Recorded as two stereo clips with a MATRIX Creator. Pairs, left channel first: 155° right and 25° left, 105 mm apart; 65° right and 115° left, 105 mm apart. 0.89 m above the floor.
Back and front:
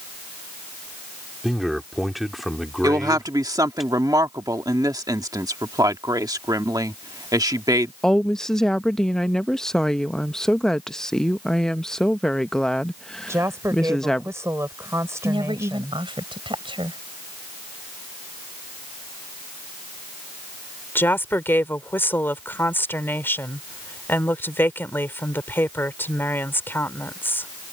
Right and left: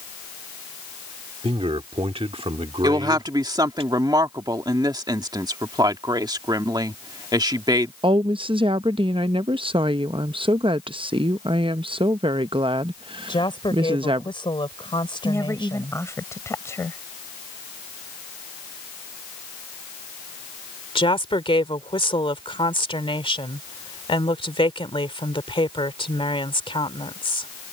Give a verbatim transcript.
Finger pointed from the grave. It will have to be something remarkable in this instance, replied Grace grimly, as she bade. Oh, Missus Aberdeen, I never saw you. I'm so glad to see you. I am so very glad. Jasper Missus gave a Ab- whistle of consternation. He never even offered to touch her. Jasper gave a whistle of consternation and looked vacantly from the paper to Marian's countenance.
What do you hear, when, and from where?
1.4 s a man speaking: 110° left
2.8 s a woman speaking: 70° left
8.0 s a woman speaking: 120° left
13.3 s a woman speaking: 40° right
15.2 s a woman speaking: 5° right
20.9 s a woman speaking: 90° right